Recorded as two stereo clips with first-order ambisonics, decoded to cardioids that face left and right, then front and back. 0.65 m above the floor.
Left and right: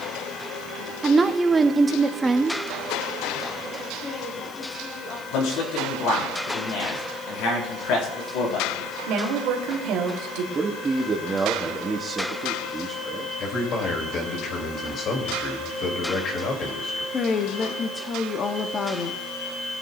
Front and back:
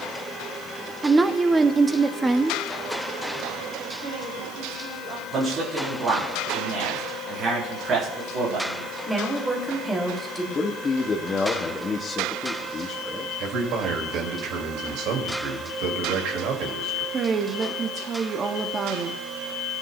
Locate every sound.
1.0 s a woman speaking: 120° right, 0.6 m
4.0 s a woman speaking: 145° left, 5 m
5.3 s a man speaking: 120° left, 4 m
9.1 s a woman speaking: 95° right, 3 m
10.6 s a man speaking: 45° right, 1.0 m
13.4 s a man speaking: 150° left, 3 m
17.1 s a woman speaking: 135° left, 0.9 m